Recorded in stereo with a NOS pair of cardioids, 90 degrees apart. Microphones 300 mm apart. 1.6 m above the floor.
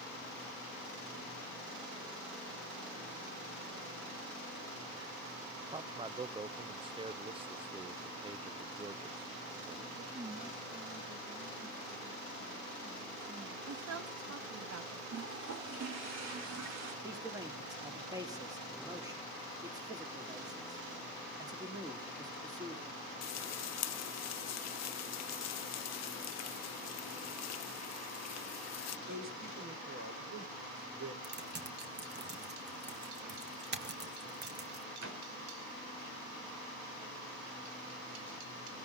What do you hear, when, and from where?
5.6 s a man speaking: 20° right, 1.0 m
10.0 s a woman speaking: 25° right, 3 m
13.7 s a woman speaking: 55° right, 2.5 m
15.1 s a toilet flushing: 60° right, 3.5 m
17.0 s a man speaking: 10° right, 3 m
23.2 s frying: 60° left, 0.7 m
29.1 s a man speaking: 45° right, 5.5 m
31.2 s typing on a keyboard: 35° right, 2.5 m
35.0 s a door slam: 65° right, 5 m